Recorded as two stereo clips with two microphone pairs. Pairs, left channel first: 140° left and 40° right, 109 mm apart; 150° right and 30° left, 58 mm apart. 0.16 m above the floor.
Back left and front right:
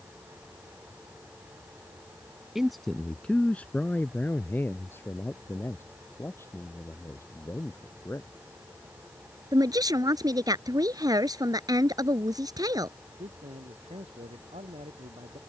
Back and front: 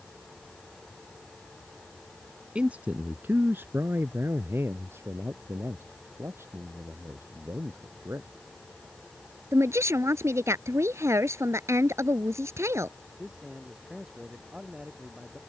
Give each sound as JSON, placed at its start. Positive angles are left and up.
{"t": 2.5, "sound": "a man speaking", "azimuth_deg": 35}
{"t": 9.5, "sound": "a woman speaking", "azimuth_deg": 5}
{"t": 13.2, "sound": "a man speaking", "azimuth_deg": -50}